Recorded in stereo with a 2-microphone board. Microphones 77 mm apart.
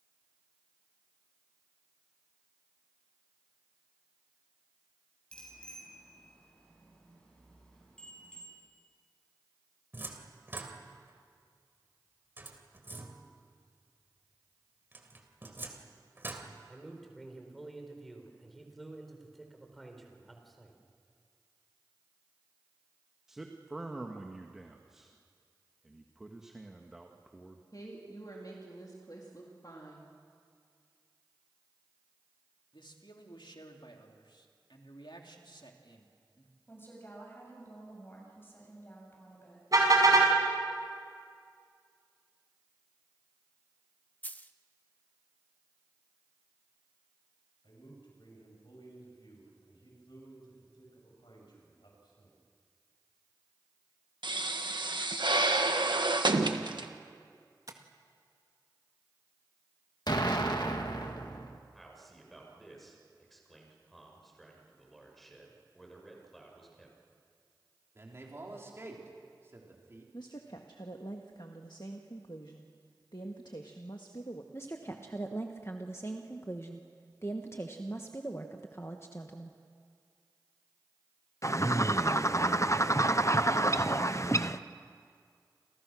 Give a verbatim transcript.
I moved to bring him fully into view, and he flew into the thick of a pine tree, out of sight. Sit firm when you dance. And he put his hand out toward... Kate, you are making this place look fine. This feeling was shared by others, and the reaction set in. When Sir Galahad had blown the horn, he set him down upon a bed. I moved to bring him fully into view, and he flew into the thick of a pine tree, out of sight. I'll see about this, exclaimed Tom, striding to the large shed where the Red Cloud was kept. Then they've all escaped, said the thief. Mister Ketch had at length come to the same conclusion. The invitation must be the work. Mister Ketch had at length come to the same conclusion. The invitation must be the work of the college gentleman.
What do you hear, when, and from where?
5.3 s a bicycle bell: 10° left (ahead or behind), 7.5 m
9.9 s a cupboard door: 25° right (ahead or behind), 2.5 m
16.7 s a man speaking: centre (ahead or behind), 4.5 m
23.3 s a man speaking: 5° right (ahead or behind), 1.7 m
27.7 s a woman speaking: 55° left (ahead or behind), 3.5 m
32.7 s a man speaking: 80° left, 3 m
36.7 s a woman speaking: 30° left (ahead or behind), 7 m
39.7 s a car horn: 50° right (ahead or behind), 5 m
44.2 s a dropped coin: 20° left (ahead or behind), 0.9 m
47.6 s a man speaking: 85° left, 8.5 m
54.2 s a pop: 80° right, 1.5 m
57.7 s tapping: 50° right (ahead or behind), 2 m
60.1 s an explosion: 65° left (ahead or behind), 2 m
61.7 s a man speaking: 5° left (ahead or behind), 6.5 m
68.0 s a man speaking: 35° right (ahead or behind), 4.5 m
70.1 s a woman speaking: 70° left (ahead or behind), 1.6 m
74.5 s a woman speaking: 35° left (ahead or behind), 1.3 m
81.4 s a bird: 40° left (ahead or behind), 0.7 m